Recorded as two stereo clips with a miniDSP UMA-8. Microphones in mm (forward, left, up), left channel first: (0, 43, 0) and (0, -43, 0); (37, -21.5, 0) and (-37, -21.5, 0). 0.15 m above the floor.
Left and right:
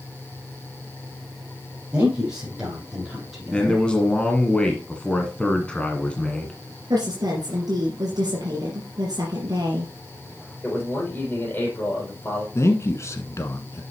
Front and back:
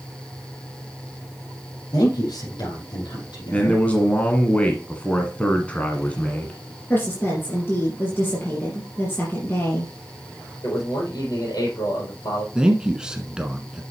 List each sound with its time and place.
1.9 s a man speaking: 10° right, 5.5 m; by 3.8 s straight ahead, 4.5 m
3.5 s a man speaking: 35° left, 1.6 m
6.9 s a woman speaking: 55° right, 3.5 m
10.6 s a man speaking: 25° left, 5 m
12.6 s a man speaking: 110° left, 1.3 m